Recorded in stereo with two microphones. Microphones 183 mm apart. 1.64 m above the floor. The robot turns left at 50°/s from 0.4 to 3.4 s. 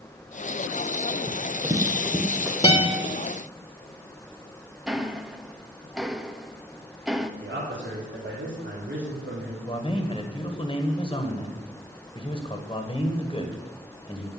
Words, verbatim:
The opposite, as I listen, I'm risen from his. Quavim had a beautiful name of his own then. He was called Quavim the Good, and he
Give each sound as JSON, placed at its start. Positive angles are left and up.
{"t": 1.3, "sound": "running footsteps", "side_deg": -30, "distance_m": 2.5}
{"t": 2.6, "sound": "a guitar", "side_deg": 25, "distance_m": 2.5}
{"t": 4.9, "sound": "ticking", "side_deg": 0, "distance_m": 0.9}
{"t": 7.4, "sound": "a man speaking", "side_deg": -75, "distance_m": 4.5}
{"t": 9.7, "sound": "a man speaking", "side_deg": 25, "distance_m": 1.8}